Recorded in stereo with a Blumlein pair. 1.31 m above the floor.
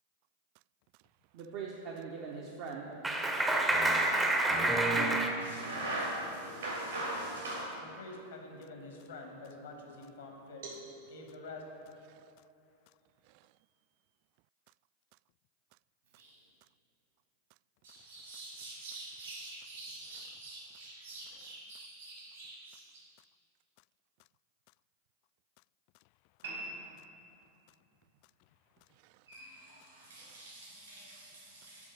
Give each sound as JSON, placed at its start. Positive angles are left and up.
{"t": 1.3, "sound": "a man speaking", "azimuth_deg": -45, "distance_m": 0.6}
{"t": 3.0, "sound": "a clap", "azimuth_deg": -10, "distance_m": 0.6}
{"t": 5.4, "sound": "a crack", "azimuth_deg": -65, "distance_m": 2.5}
{"t": 7.8, "sound": "a man speaking", "azimuth_deg": 65, "distance_m": 1.1}
{"t": 10.6, "sound": "a cowbell", "azimuth_deg": -60, "distance_m": 1.0}
{"t": 16.0, "sound": "whispering", "azimuth_deg": -65, "distance_m": 1.9}
{"t": 17.8, "sound": "a bird", "azimuth_deg": -65, "distance_m": 2.0}
{"t": 26.4, "sound": "a piano", "azimuth_deg": -70, "distance_m": 2.0}
{"t": 29.3, "sound": "a running tap", "azimuth_deg": -70, "distance_m": 2.5}